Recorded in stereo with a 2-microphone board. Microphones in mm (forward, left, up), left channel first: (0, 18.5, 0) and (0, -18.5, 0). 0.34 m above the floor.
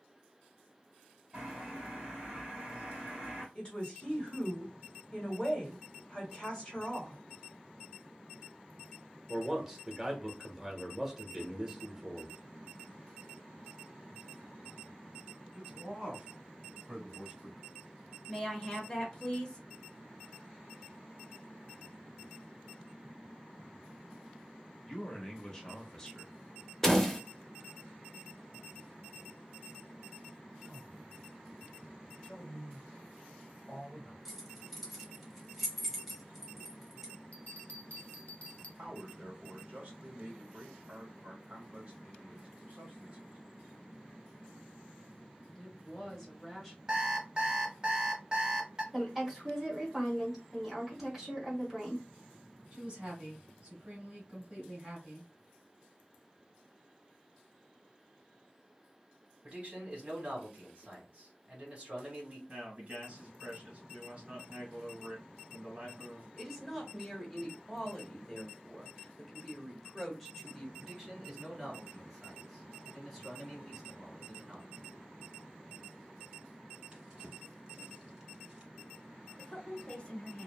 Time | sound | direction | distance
1.3 | a bird | 30° right (ahead or behind) | 1.9 m
3.5 | a woman speaking | 25° left (ahead or behind) | 1.4 m
9.3 | a man speaking | 5° right (ahead or behind) | 0.9 m
15.6 | a man speaking | 20° right (ahead or behind) | 1.9 m
18.3 | a woman speaking | 20° left (ahead or behind) | 1.0 m
24.9 | a man speaking | 15° left (ahead or behind) | 0.9 m
26.8 | a door slam | 10° left (ahead or behind) | 0.6 m
30.6 | a man speaking | 15° left (ahead or behind) | 1.7 m
34.2 | keys jangling | 5° right (ahead or behind) | 1.1 m
37.3 | a bell | 45° left (ahead or behind) | 0.8 m
38.8 | a man speaking | 40° right (ahead or behind) | 1.4 m
45.5 | a woman speaking | 5° left (ahead or behind) | 1.3 m
46.9 | an alarm clock | 25° right (ahead or behind) | 1.0 m
48.9 | a woman speaking | 10° right (ahead or behind) | 1.6 m
52.7 | a woman speaking | 35° right (ahead or behind) | 1.9 m
59.4 | a man speaking | 35° right (ahead or behind) | 1.8 m
62.5 | a man speaking | 35° right (ahead or behind) | 1.4 m
66.4 | a woman speaking | 5° left (ahead or behind) | 1.0 m
70.8 | a man speaking | centre (ahead or behind) | 1.9 m
76.9 | a drawer | 25° right (ahead or behind) | 1.4 m
79.4 | a woman speaking | 30° left (ahead or behind) | 1.1 m